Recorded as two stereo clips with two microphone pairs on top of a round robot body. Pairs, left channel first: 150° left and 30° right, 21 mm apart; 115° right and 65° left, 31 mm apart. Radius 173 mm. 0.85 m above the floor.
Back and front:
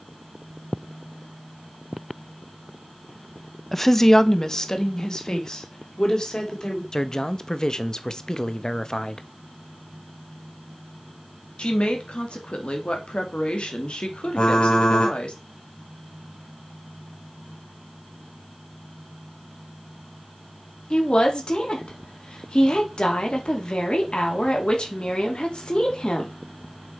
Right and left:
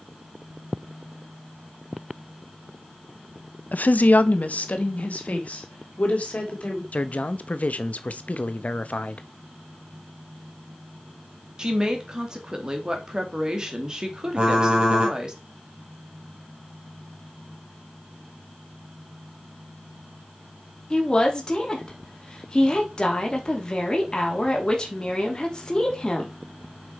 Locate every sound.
3.7 s a woman speaking: 135° right, 0.7 m; by 6.8 s 160° right, 3 m
6.9 s a man speaking: 155° right, 0.9 m
11.6 s a woman speaking: 125° left, 2.5 m
14.3 s typing on a keyboard: 125° left, 1.3 m
20.9 s a woman speaking: straight behind, 3 m